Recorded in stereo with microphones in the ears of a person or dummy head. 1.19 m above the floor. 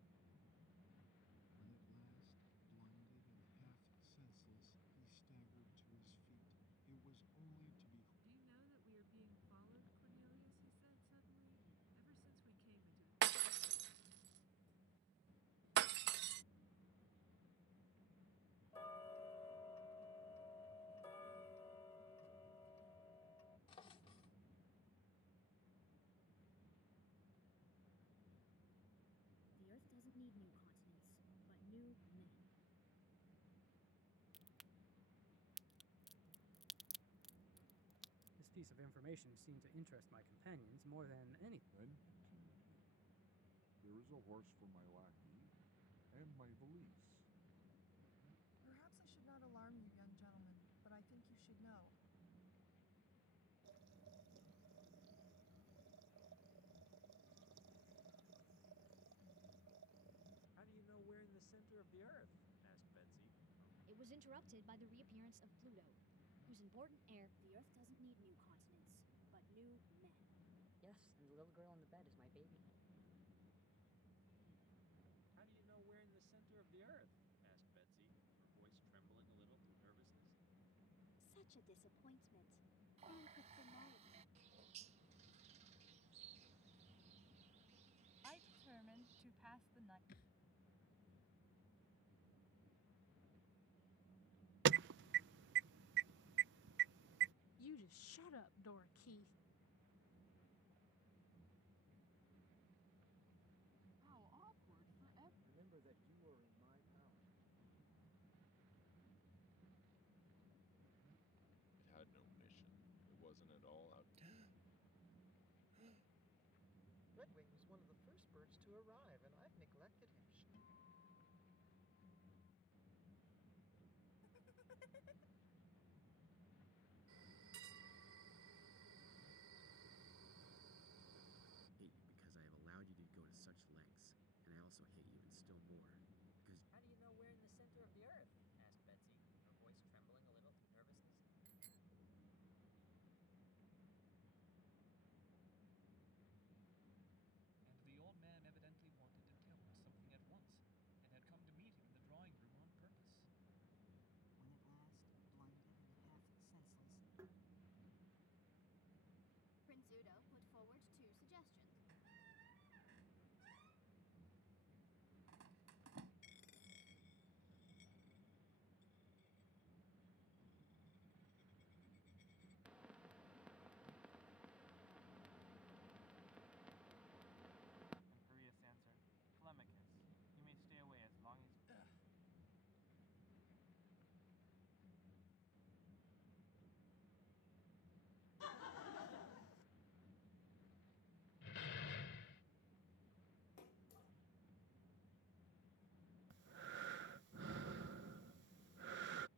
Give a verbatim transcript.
When at last, blinded and half senseless, he staggered to his feet, it was only to be... Do you know that we are being followed, Cornelius? He said suddenly. Ever since we came into the... The Earth doesn't need new continents, but new men. This piece of information seemed to interest my companions more than anything. Then continued he, there is a horse for my lackey, and my valise. Perhaps I should not alarm you, young gentlemen, but I think you should know. How do you know we're in the center of the Earth? Asked Betsy. It was interrupted by the reappearance of Pluto, whose important heir. The Earth doesn't need new continents, but new men. Yes, and the little girl on the bed is my baby. How do you know we're in the center of the Earth? Asked Betsy, her voice trembling a little through nervousness. Such a disappointment. Only for tomorrow. I determined to pass the night. You just shut up, Dora Keith. How awkward forever. Remember that you are in my power. It had no mission. It wasn't at all out. Redwing was one of the first birds to arrive, and I've neglected him. Hate you because I have allowed you to go to such lengths, and I also hate you and still more because... How do you know we're in the center of the Earth? Asked Betsy, her voice trembling a little through nervousness. The old man evidently wanted to tell us something at once, and had come to meet him in the drawing room on purpose. When at last, blinded and half senseless, Prince Udo put forward two suggestions. Telemachus, you may stay away as long as... Ugh.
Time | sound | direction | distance
1.5 | a man speaking | 60° left (ahead or behind) | ?
8.2 | a woman speaking | 70° right (ahead or behind) | ?
13.2 | breaking glass | 60° right (ahead or behind) | ?
18.7 | ticking | 15° left (ahead or behind) | ?
23.7 | a drawer | 30° left (ahead or behind) | ?
29.5 | a woman speaking | 35° left (ahead or behind) | ?
34.3 | a crack | 5° right (ahead or behind) | ?
38.4 | a man speaking | 55° right (ahead or behind) | ?
41.7 | a man speaking | 40° right (ahead or behind) | ?
48.6 | a woman speaking | 85° left | ?
53.6 | boiling | 80° right | ?
60.6 | a man speaking | 70° left (ahead or behind) | ?
63.9 | a woman speaking | 40° right (ahead or behind) | ?
67.4 | a woman speaking | 45° right (ahead or behind) | ?
70.8 | a man speaking | 5° right (ahead or behind) | ?
75.4 | a man speaking | 55° right (ahead or behind) | ?
81.2 | a woman speaking | 35° left (ahead or behind) | ?
83.0 | a running tap | 35° right (ahead or behind) | ?
84.3 | a bird | 40° right (ahead or behind) | ?
88.2 | a woman speaking | 5° right (ahead or behind) | ?
90.1 | a thud | 45° left (ahead or behind) | ?
94.7 | an alarm | 55° right (ahead or behind) | ?
97.6 | a woman speaking | 65° left (ahead or behind) | ?
104.0 | a woman speaking | 25° right (ahead or behind) | ?
105.4 | a man speaking | 25° right (ahead or behind) | ?
111.8 | a man speaking | 35° left (ahead or behind) | ?
114.1 | a gasp | 35° right (ahead or behind) | ?
117.2 | a man speaking | 10° right (ahead or behind) | ?
120.5 | a guitar | 40° left (ahead or behind) | ?
124.2 | laughter | 65° left (ahead or behind) | ?
127.1 | a bell | 85° right | ?
131.8 | a man speaking | 65° right (ahead or behind) | ?
136.7 | a man speaking | 80° left | ?
141.4 | a bicycle bell | 75° right (ahead or behind) | ?
147.7 | a man speaking | 45° right (ahead or behind) | ?
154.4 | a man speaking | 85° left | ?
157.2 | tapping | 15° right (ahead or behind) | ?
159.7 | a woman speaking | 85° left | ?
161.9 | a squeak | 65° right (ahead or behind) | ?
166.2 | a dropped coin | 45° left (ahead or behind) | ?
172.7 | a pop | 10° right (ahead or behind) | ?
178.1 | a man speaking | 15° right (ahead or behind) | ?
181.7 | a gasp | 70° left (ahead or behind) | ?
188.4 | laughter | 65° left (ahead or behind) | ?
191.4 | a door slam | 55° left (ahead or behind) | ?
193.6 | a splash | 45° left (ahead or behind) | ?
196.3 | breathing | 55° right (ahead or behind) | ?